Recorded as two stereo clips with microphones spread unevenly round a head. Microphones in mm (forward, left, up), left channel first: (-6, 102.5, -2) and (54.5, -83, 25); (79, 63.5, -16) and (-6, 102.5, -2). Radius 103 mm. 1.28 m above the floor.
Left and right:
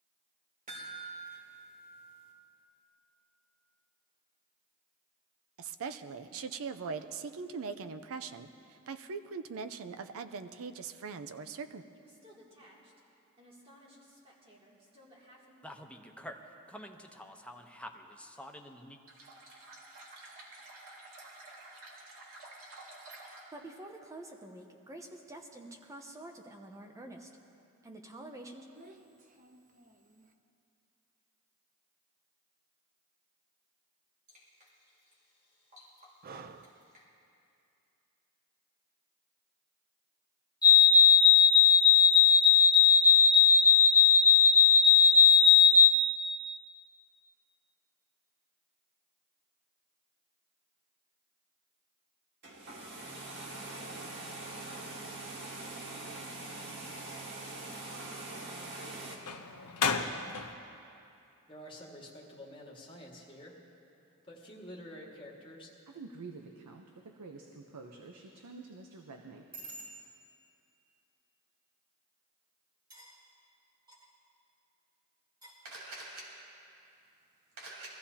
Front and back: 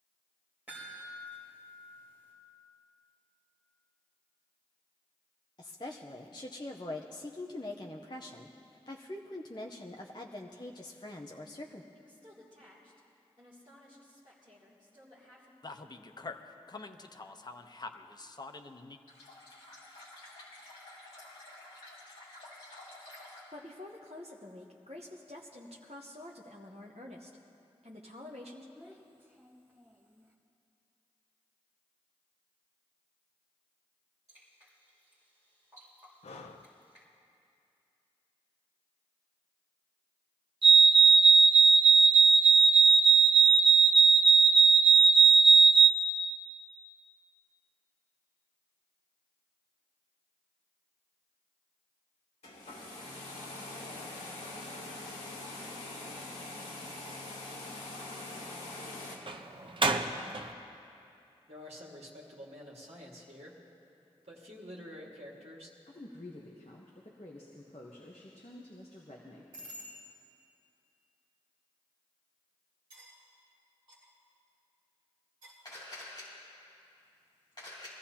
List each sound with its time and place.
0.7 s a chime: 125° right, 3 m
5.6 s a woman speaking: 75° right, 0.6 m
11.9 s a woman speaking: 135° right, 2.5 m
15.6 s a man speaking: 25° left, 0.9 m
19.1 s a running tap: 60° right, 2.5 m
23.5 s a woman speaking: 150° right, 0.9 m
28.8 s a child speaking: 125° right, 0.8 m
34.3 s dripping: 125° right, 2.5 m
36.2 s breathing: 30° right, 0.6 m
40.6 s a fire alarm: 160° left, 1.5 m
52.4 s a hair dryer: 45° right, 1.9 m
59.3 s a door slam: 130° left, 0.7 m
61.5 s a man speaking: 175° left, 1.9 m
65.9 s a woman speaking: 80° right, 0.9 m
69.5 s a bicycle bell: 140° right, 5 m
72.9 s cutlery clinking: 145° right, 2.5 m
75.7 s a camera shutter: 90° right, 3 m